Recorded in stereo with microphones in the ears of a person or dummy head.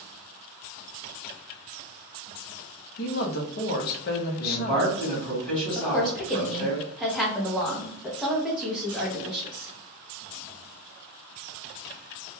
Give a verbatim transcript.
He loved the forest better than the They sun. embarked in a propitious Of course, hour for a picnicking fair. has happened along, but some of its uses are delicious.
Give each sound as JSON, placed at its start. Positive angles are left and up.
{"t": 3.0, "sound": "a woman speaking", "side_deg": 55, "distance_m": 0.7}
{"t": 4.4, "sound": "a man speaking", "side_deg": 10, "distance_m": 1.2}
{"t": 5.8, "sound": "a woman speaking", "side_deg": 5, "distance_m": 0.5}